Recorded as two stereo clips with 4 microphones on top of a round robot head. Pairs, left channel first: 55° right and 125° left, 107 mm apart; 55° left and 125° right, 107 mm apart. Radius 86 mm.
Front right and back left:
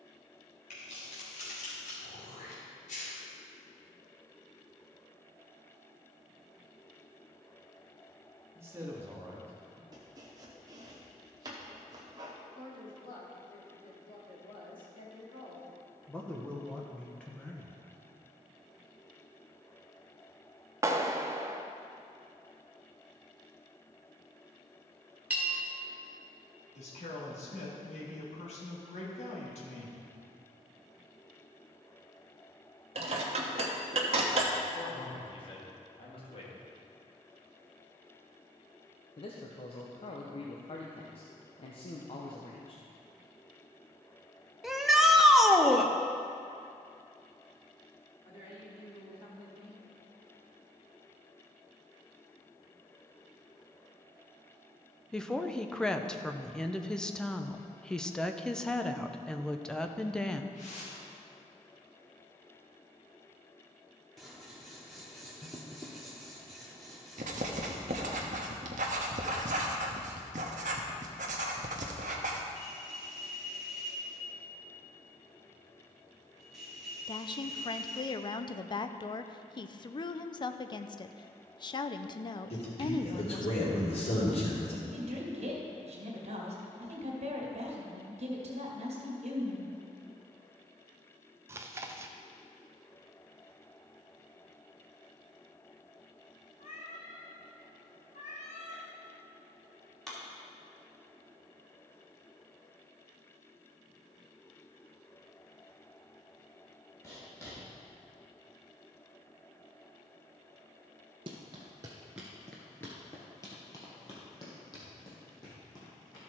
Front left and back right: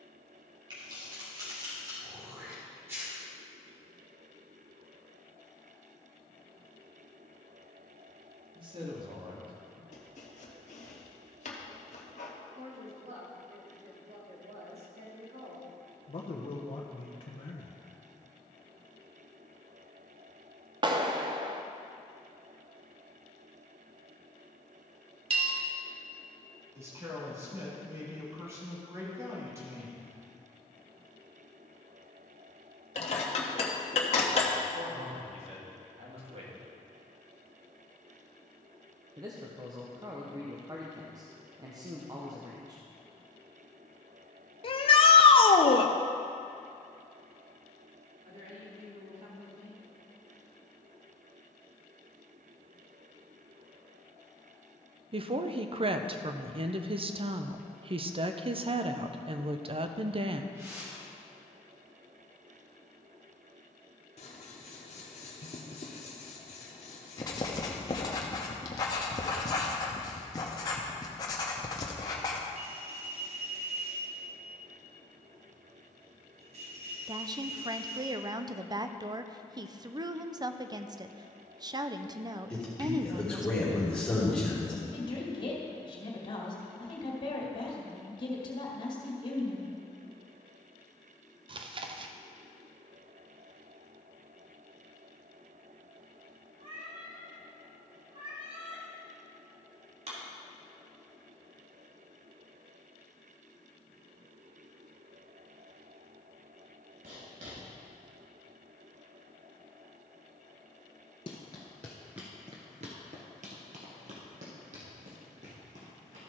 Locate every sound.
0.7 s keys jangling: 75° right, 3 m; by 1.9 s 65° right, 4.5 m
2.0 s throat clearing: 55° right, 2.5 m
8.6 s a man speaking: 170° right, 2 m
9.9 s chopping: 70° left, 0.9 m
12.6 s a woman speaking: 100° right, 2.5 m
16.1 s a man speaking: 25° left, 1.0 m
20.8 s a clap: 170° right, 0.6 m
25.3 s a bell: 160° right, 2 m
26.8 s a man speaking: 60° right, 3 m
33.0 s dishes clattering: 90° left, 1.0 m
34.8 s a man speaking: 95° right, 2.5 m
39.2 s a man speaking: 75° right, 1.1 m
44.6 s a shout: 35° left, 0.7 m
48.2 s a woman speaking: 105° right, 4 m
55.1 s a woman speaking: 140° right, 0.7 m
60.5 s a whoosh: 55° right, 2.5 m
64.2 s scissors: 35° left, 0.9 m
67.2 s writing: 115° left, 0.8 m
72.5 s a bell: 145° right, 3.5 m
77.1 s a woman speaking: 85° right, 0.6 m
82.5 s a man speaking: 25° right, 3 m
84.9 s a woman speaking: 105° left, 2 m
91.5 s chewing: 170° right, 0.5 m
96.6 s a cat meowing: 80° right, 1.9 m
100.1 s a clap: 145° right, 2.5 m
107.0 s writing: 120° right, 3 m
111.3 s running footsteps: 90° left, 1.4 m; by 116.3 s 110° right, 4.5 m